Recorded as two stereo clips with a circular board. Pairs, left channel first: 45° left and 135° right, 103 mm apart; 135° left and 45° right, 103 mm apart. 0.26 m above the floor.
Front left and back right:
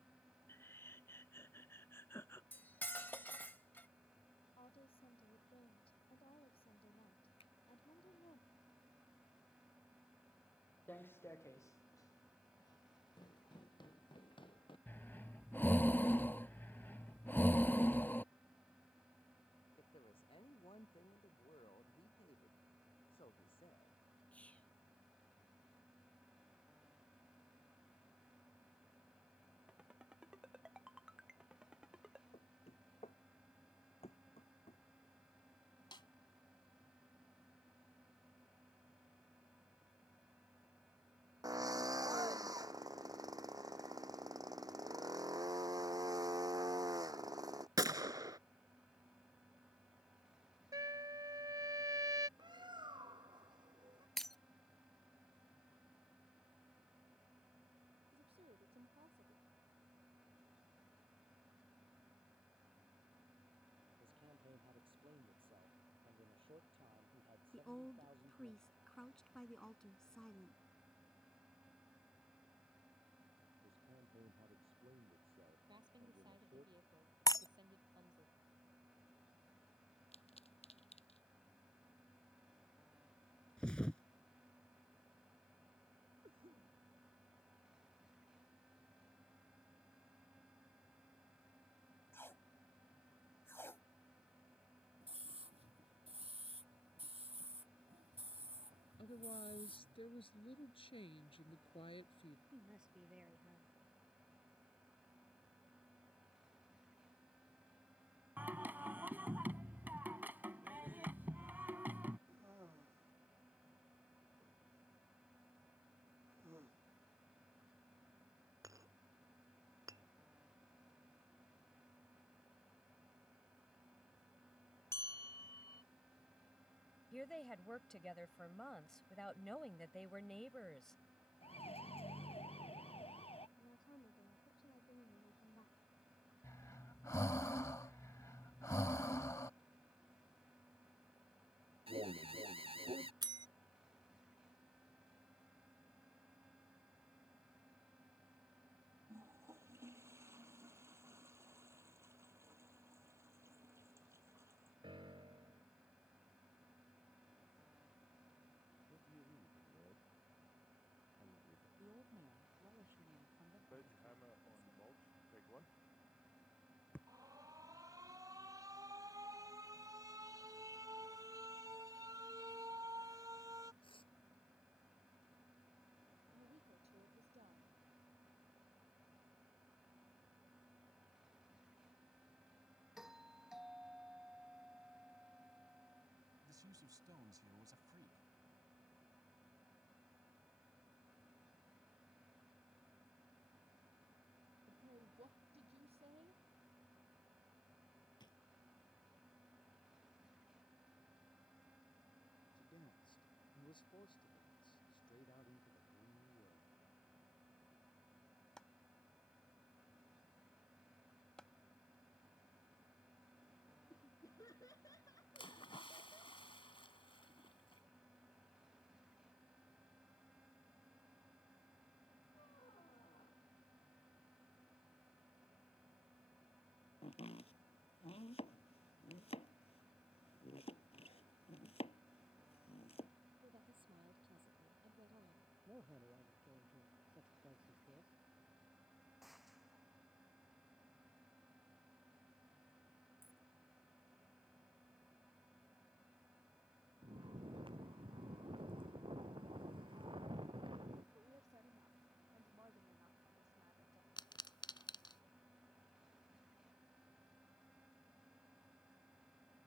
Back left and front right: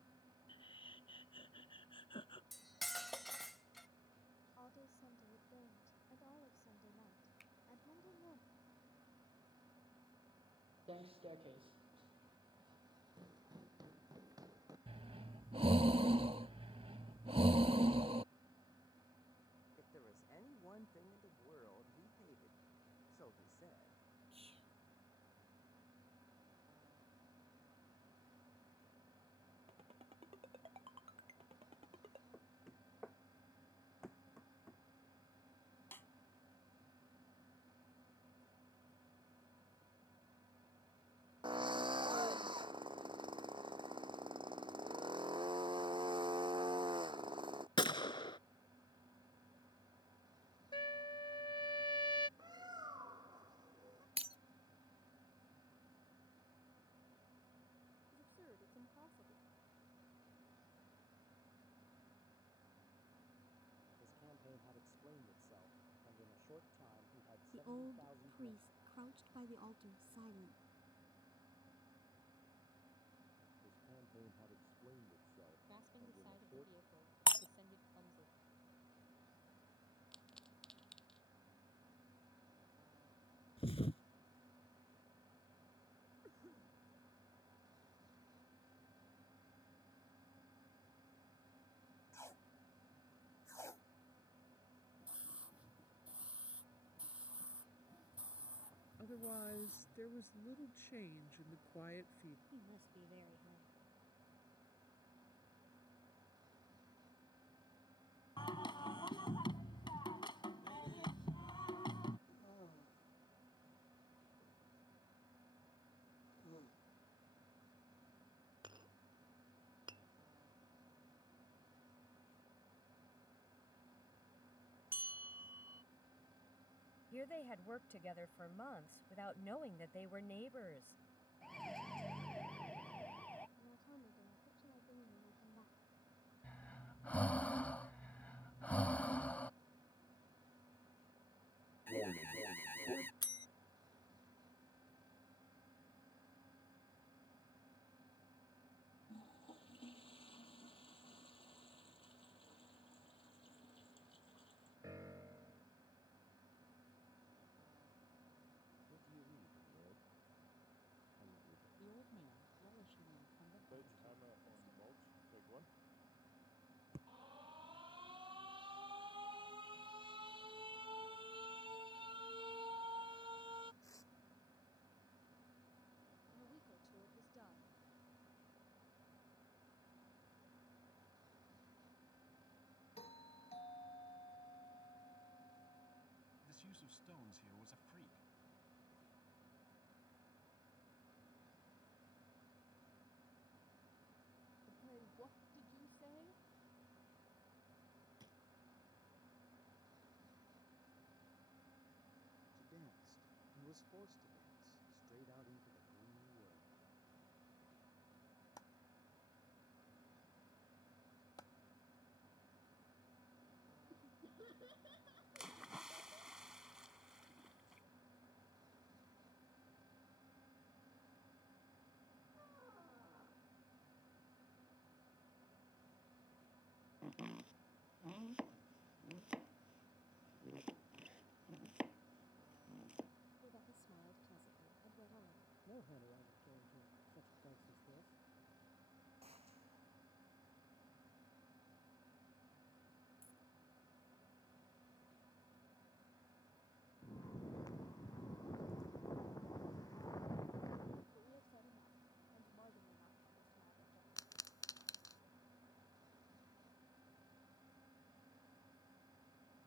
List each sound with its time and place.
0.5 s laughter: 110° left
2.5 s cutlery clinking: 50° left
4.6 s a woman speaking: 70° left
7.4 s a finger snap: 45° left
10.9 s footsteps: 25° right; by 14.8 s 10° left
14.9 s breathing: 25° right
19.8 s a woman speaking: 75° left
24.3 s whispering: 30° right
29.7 s a ringtone: 55° right
32.3 s knocking: 50° left
35.9 s a snare drum: 70° left
41.4 s a drill: 80° right
47.8 s a gunshot: 175° left
50.7 s a trumpet: 175° left
52.4 s a bird: 90° right
54.2 s breaking glass: 40° right
58.1 s a woman speaking: 115° right
64.0 s a man speaking: 105° right
67.5 s a woman speaking: 40° right
73.6 s a man speaking: 115° right
75.7 s a woman speaking: 90° right
77.3 s breaking glass: 100° left
80.1 s a pop: 50° left
83.6 s a thud: 125° left
86.2 s a cough: 105° right
92.1 s tape being pulled: 95° left
95.0 s a scream: 125° right
99.0 s a woman speaking: 70° left
102.5 s a woman speaking: 55° right
108.4 s singing: 155° left
112.3 s a cough: 160° left
118.6 s a clink: 80° right
124.9 s a bell: 5° left
127.1 s a woman speaking: 120° left
131.4 s a siren: 50° left; by 133.5 s 60° left
133.6 s a woman speaking: 90° left
136.4 s breathing: 75° left
141.9 s an alarm: 155° right
143.2 s a bell: straight behind
149.1 s a toilet flushing: 160° left
154.8 s a piano: 100° right
158.9 s a man speaking: 25° right
161.8 s a woman speaking: 155° left
163.7 s hammering: 30° right
167.1 s an alarm: 80° right
173.8 s tearing paper: 80° left
176.3 s a woman speaking: 135° right
183.0 s a doorbell: 140° left
186.4 s a man speaking: 115° right
194.7 s a woman speaking: 150° right
198.2 s a drawer: straight ahead
202.6 s a man speaking: 5° left
208.6 s chopping: 125° left
213.9 s laughter: 10° right
215.3 s a splash: 40° left
222.3 s a squeak: 15° left
227.0 s chopping: 35° left
233.4 s a woman speaking: 170° right
235.7 s a man speaking: 145° left
239.2 s a gunshot: 45° right
243.2 s a dropped coin: 25° right
247.0 s snoring: 170° right
251.1 s a woman speaking: 170° left
254.2 s a pop: 85° left